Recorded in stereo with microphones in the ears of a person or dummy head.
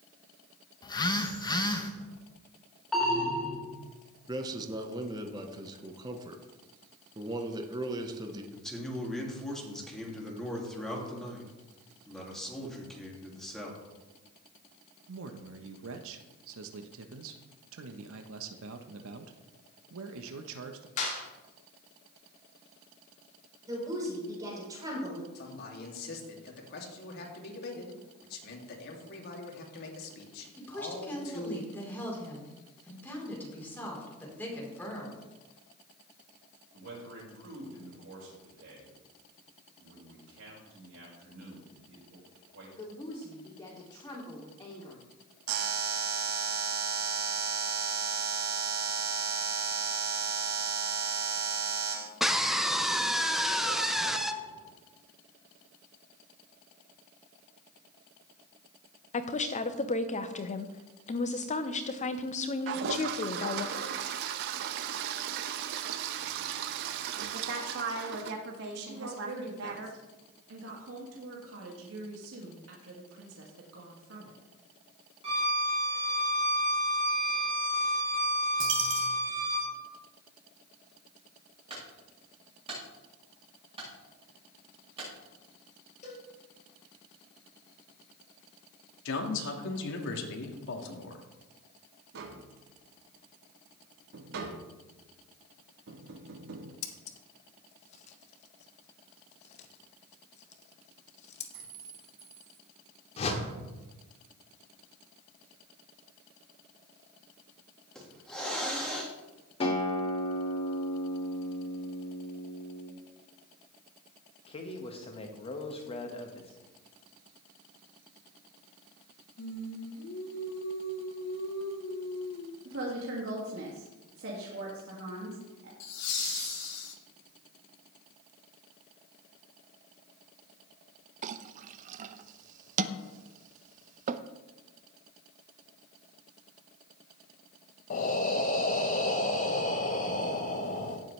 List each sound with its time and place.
0.8 s a phone buzzing: 25° left (ahead or behind), 0.7 m
2.9 s an alarm: centre (ahead or behind), 3.5 m
4.3 s a man speaking: 20° right (ahead or behind), 1.1 m
8.5 s a man speaking: 5° left (ahead or behind), 2.5 m
15.1 s a man speaking: 85° right, 1.0 m
21.0 s a clap: 45° left (ahead or behind), 3 m
23.7 s a woman speaking: 20° right (ahead or behind), 4.5 m
25.4 s a man speaking: 60° left (ahead or behind), 2.5 m
30.6 s a woman speaking: 15° left (ahead or behind), 4 m
36.7 s a man speaking: 85° right, 5.5 m
42.8 s a woman speaking: 15° left (ahead or behind), 2.5 m
45.5 s a buzzer: 60° right (ahead or behind), 0.9 m
52.2 s a scream: 5° left (ahead or behind), 1.0 m
59.1 s a woman speaking: 40° left (ahead or behind), 0.8 m
62.7 s a toilet flushing: 65° right (ahead or behind), 0.7 m
67.3 s a woman speaking: 70° right (ahead or behind), 1.9 m
68.9 s a woman speaking: 75° right (ahead or behind), 2.5 m
75.2 s a violin: 35° right (ahead or behind), 3 m
78.6 s a dropped coin: 75° right (ahead or behind), 4 m
81.7 s a clunk: 35° right (ahead or behind), 5.5 m
86.0 s a cowbell: 40° left (ahead or behind), 5 m
89.0 s a man speaking: 70° left (ahead or behind), 2 m
92.1 s tapping: 65° right (ahead or behind), 1.3 m
96.8 s scissors: 40° left (ahead or behind), 1.4 m
101.5 s a clink: 35° right (ahead or behind), 6 m
103.2 s a whoosh: 35° left (ahead or behind), 1.8 m
108.0 s a hiss: 5° left (ahead or behind), 1.9 m
109.6 s a guitar: 35° left (ahead or behind), 2.5 m
114.5 s a man speaking: 35° left (ahead or behind), 1.5 m
119.4 s singing: 75° left (ahead or behind), 2.0 m
122.7 s a woman speaking: 75° right (ahead or behind), 2.5 m
125.8 s laughter: 80° left, 1.9 m
131.2 s a clink: 45° right (ahead or behind), 0.5 m
137.9 s breathing: 45° left (ahead or behind), 1.0 m